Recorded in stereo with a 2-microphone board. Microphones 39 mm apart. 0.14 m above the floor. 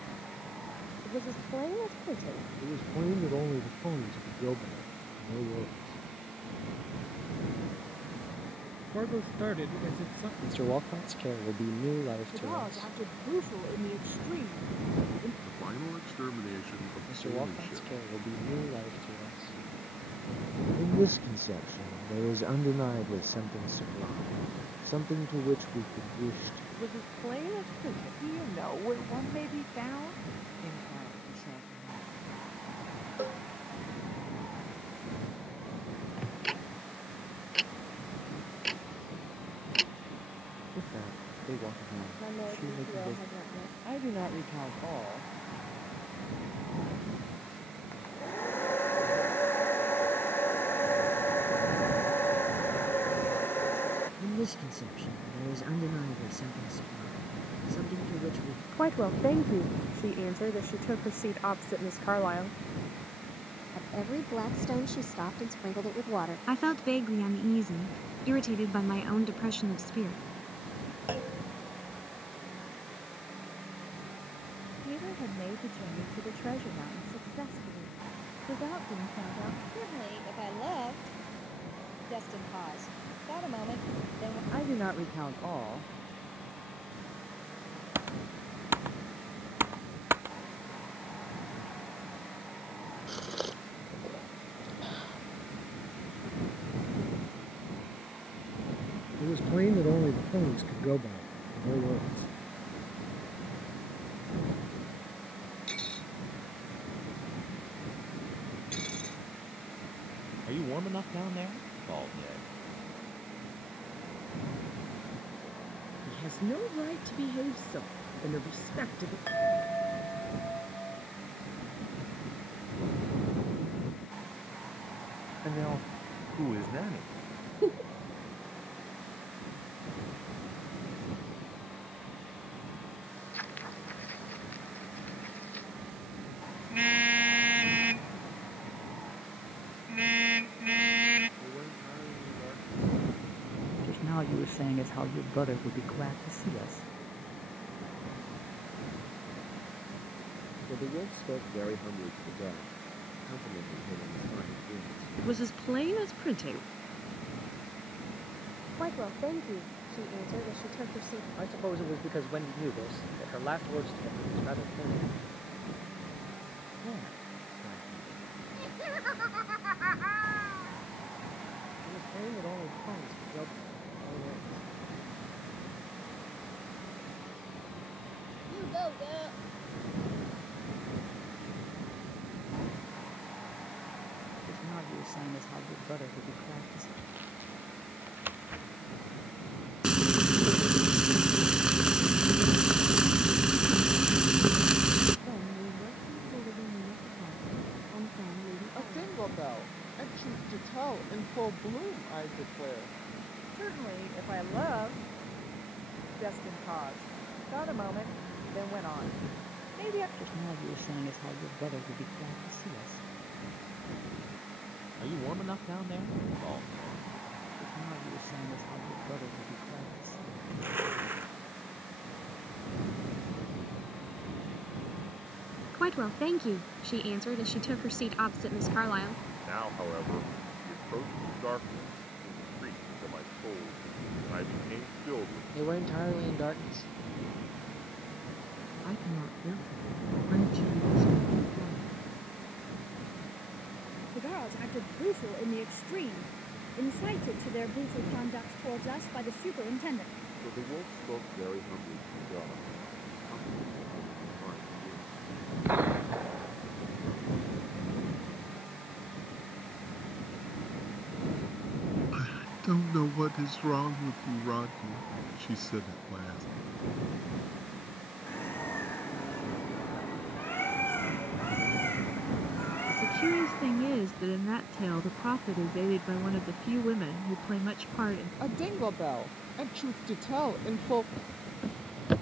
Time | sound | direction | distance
1.1 | a woman speaking | 75° left (ahead or behind) | ?
2.6 | a man speaking | 10° right (ahead or behind) | ?
8.9 | a man speaking | 45° right (ahead or behind) | ?
10.4 | a man speaking | 5° left (ahead or behind) | ?
12.3 | a woman speaking | 55° right (ahead or behind) | ?
15.4 | a man speaking | 20° left (ahead or behind) | ?
17.1 | a man speaking | 25° right (ahead or behind) | ?
20.8 | a man speaking | 75° right (ahead or behind) | ?
26.7 | a woman speaking | 10° right (ahead or behind) | ?
28.2 | a woman speaking | 25° left (ahead or behind) | ?
33.2 | a cowbell | 75° right (ahead or behind) | ?
36.2 | ticking | centre (ahead or behind) | ?
40.8 | a man speaking | 75° right (ahead or behind) | ?
42.2 | a woman speaking | 75° left (ahead or behind) | ?
43.9 | a man speaking | 45° right (ahead or behind) | ?
47.9 | a hair dryer | 75° left (ahead or behind) | ?
54.2 | a man speaking | 10° right (ahead or behind) | ?
58.7 | a woman speaking | 80° left | ?
63.7 | a woman speaking | 25° left (ahead or behind) | ?
66.5 | a woman speaking | 20° left (ahead or behind) | ?
71.1 | a clunk | 65° right (ahead or behind) | ?
74.8 | a woman speaking | 20° left (ahead or behind) | ?
79.8 | a woman speaking | 10° left (ahead or behind) | ?
84.5 | a man speaking | centre (ahead or behind) | ?
88.0 | typing on a keyboard | 80° right | ?
93.1 | a gasp | centre (ahead or behind) | ?
99.2 | a man speaking | 50° left (ahead or behind) | ?
105.7 | cutlery clinking | 25° left (ahead or behind) | ?
110.5 | a man speaking | 65° right (ahead or behind) | ?
116.1 | a woman speaking | 40° left (ahead or behind) | ?
119.3 | a chime | 70° left (ahead or behind) | ?
125.4 | a man speaking | 60° right (ahead or behind) | ?
127.6 | a giggle | 75° right (ahead or behind) | ?
133.2 | scissors | 55° left (ahead or behind) | ?
136.7 | a car horn | 40° right (ahead or behind) | ?
141.4 | a man speaking | 60° right (ahead or behind) | ?
143.8 | a man speaking | 75° left (ahead or behind) | ?
150.7 | a man speaking | 45° left (ahead or behind) | ?
155.2 | a woman speaking | 10° left (ahead or behind) | ?
158.7 | a woman speaking | 30° right (ahead or behind) | ?
161.4 | a man speaking | 5° right (ahead or behind) | ?
166.8 | a man speaking | 70° right (ahead or behind) | ?
168.6 | laughter | 30° right (ahead or behind) | ?
171.8 | a man speaking | 35° right (ahead or behind) | ?
178.5 | a child speaking | 10° right (ahead or behind) | ?
184.4 | a man speaking | 20° right (ahead or behind) | ?
187.0 | sawing | 65° right (ahead or behind) | ?
189.8 | frying | 20° right (ahead or behind) | ?
195.3 | a woman speaking | 70° right (ahead or behind) | ?
198.8 | a woman speaking | 35° left (ahead or behind) | ?
203.6 | a woman speaking | 85° right | ?
210.2 | a man speaking | 65° right (ahead or behind) | ?
215.0 | a man speaking | 35° right (ahead or behind) | ?
217.6 | a man speaking | 70° right (ahead or behind) | ?
220.5 | crushing | 70° right (ahead or behind) | ?
225.7 | a woman speaking | 20° left (ahead or behind) | ?
229.4 | a man speaking | 40° right (ahead or behind) | ?
235.5 | a man speaking | 30° left (ahead or behind) | ?
238.8 | a woman speaking | 20° right (ahead or behind) | ?
244.2 | a woman speaking | 65° left (ahead or behind) | ?
250.4 | a man speaking | 30° left (ahead or behind) | ?
255.7 | a gunshot | 60° right (ahead or behind) | ?
262.1 | a man speaking | 10° left (ahead or behind) | ?
268.3 | a bird | 85° left | ?
273.0 | a woman speaking | 25° right (ahead or behind) | ?
278.4 | a woman speaking | 20° right (ahead or behind) | ?
281.1 | a drawer | 15° left (ahead or behind) | ?